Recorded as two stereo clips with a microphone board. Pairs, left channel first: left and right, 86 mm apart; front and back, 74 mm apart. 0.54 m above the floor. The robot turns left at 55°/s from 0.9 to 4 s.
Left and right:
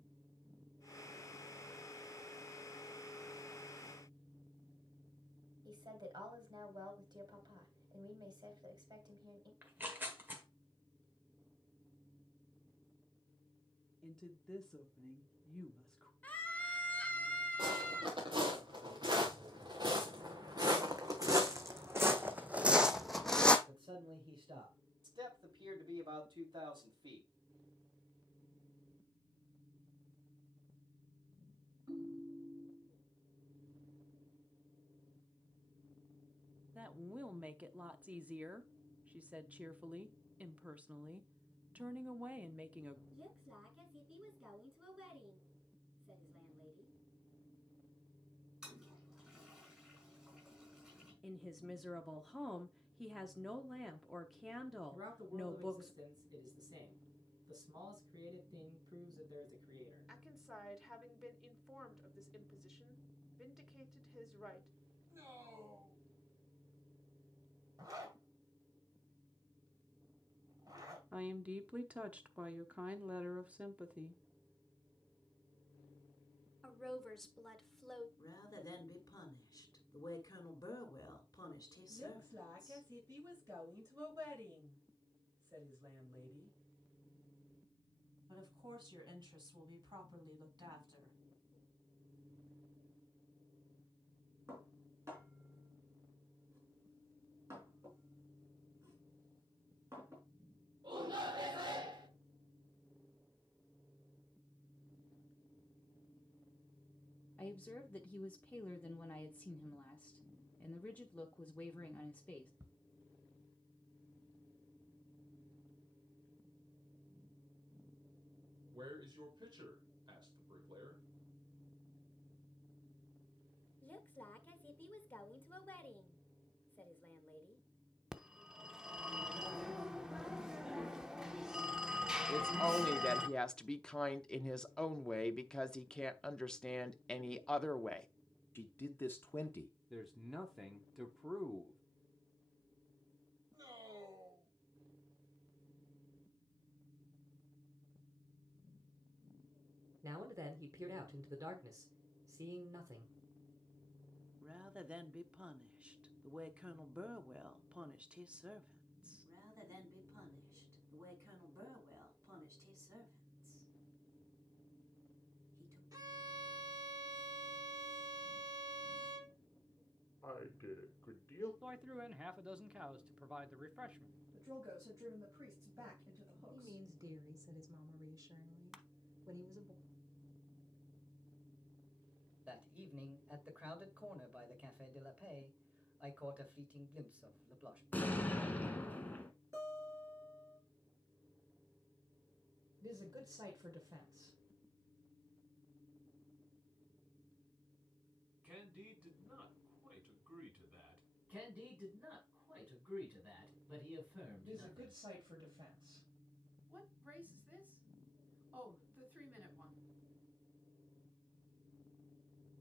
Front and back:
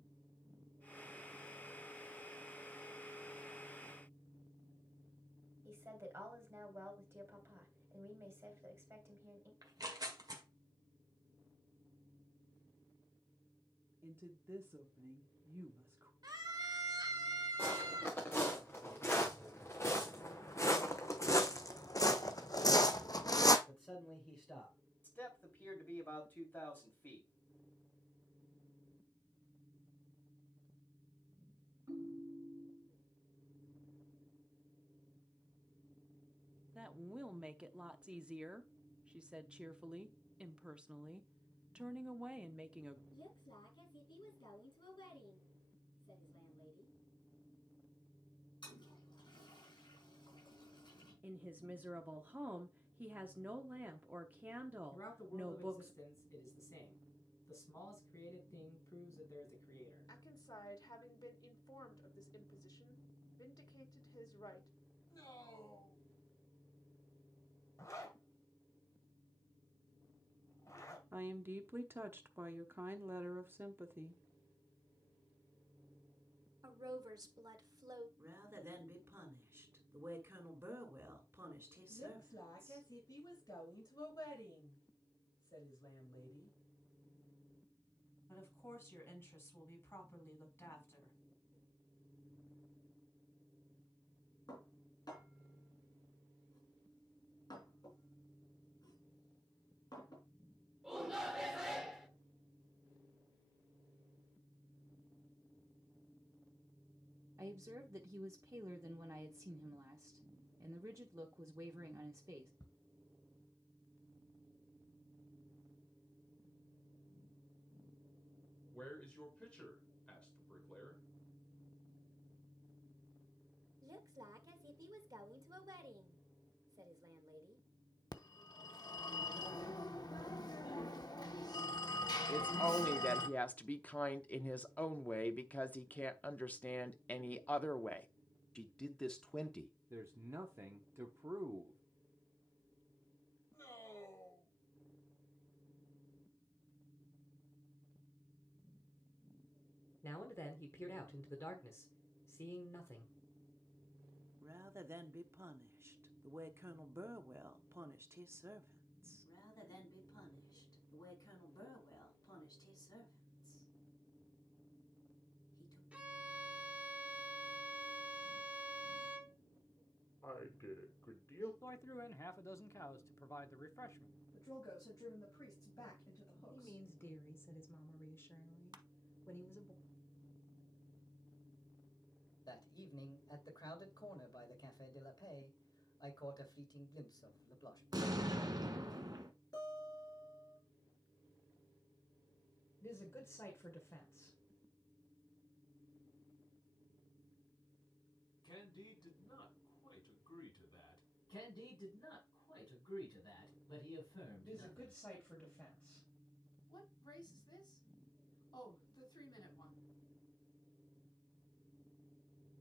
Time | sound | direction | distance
5.7 | a woman speaking | 125° right | 3 m
9.6 | tearing paper | 155° right | 1.7 m
14.0 | a woman speaking | 170° left | 1.1 m
16.2 | a scream | 160° left | 1.6 m
17.6 | footsteps | 60° right | 3 m
23.7 | a man speaking | 75° right | 2.5 m
25.0 | a man speaking | 65° right | 3.5 m
31.9 | a ringtone | 135° right | 3.5 m
36.8 | a woman speaking | 130° right | 0.7 m
43.1 | a woman speaking | 10° right | 5.5 m
48.6 | a toilet flushing | 10° right | 4.5 m
51.2 | a woman speaking | 175° right | 0.8 m
54.9 | a man speaking | 50° right | 4 m
60.1 | a woman speaking | 5° right | 1.7 m
65.1 | a man speaking | 35° right | 3.5 m
67.8 | a zipper | 45° right | 2 m
71.1 | a woman speaking | 150° right | 0.9 m
76.6 | a woman speaking | 175° left | 1.4 m
78.2 | a woman speaking | 135° left | 2.5 m
81.9 | a woman speaking | 35° right | 7 m
88.3 | a woman speaking | 55° right | 5 m
94.5 | dishes clattering | 30° right | 4 m
100.8 | a shout | 95° right | 1.5 m
107.4 | a woman speaking | 155° left | 0.9 m
112.6 | ticking | 30° right | 2 m
118.7 | a man speaking | 75° right | 2.5 m
123.8 | a woman speaking | 160° left | 1.5 m
128.1 | a phone ringing | 10° right | 0.6 m
132.3 | a woman speaking | 25° left | 0.6 m
138.6 | a man speaking | 70° left | 0.7 m
139.9 | a man speaking | 175° right | 0.9 m
143.5 | a man speaking | 50° right | 2.5 m
150.0 | a man speaking | 45° right | 1.2 m
154.4 | a woman speaking | 160° right | 0.8 m
159.2 | a woman speaking | 35° right | 4.5 m
165.9 | a violin | 115° right | 1.2 m
170.2 | a man speaking | 40° left | 1.2 m
171.6 | a man speaking | 20° right | 0.8 m
174.3 | a woman speaking | 40° right | 3.5 m
176.5 | a woman speaking | 50° right | 1.8 m
178.7 | crushing | 175° right | 0.7 m
182.5 | a man speaking | 15° right | 2.5 m
187.9 | an explosion | 160° left | 0.9 m
189.5 | a guitar | 35° right | 5.5 m
192.8 | a man speaking | 50° right | 1.8 m
198.4 | a man speaking | 15° right | 4.5 m
201.3 | a man speaking | 20° right | 5 m
204.4 | a man speaking | 70° right | 3.5 m
206.7 | a woman speaking | 20° right | 3.5 m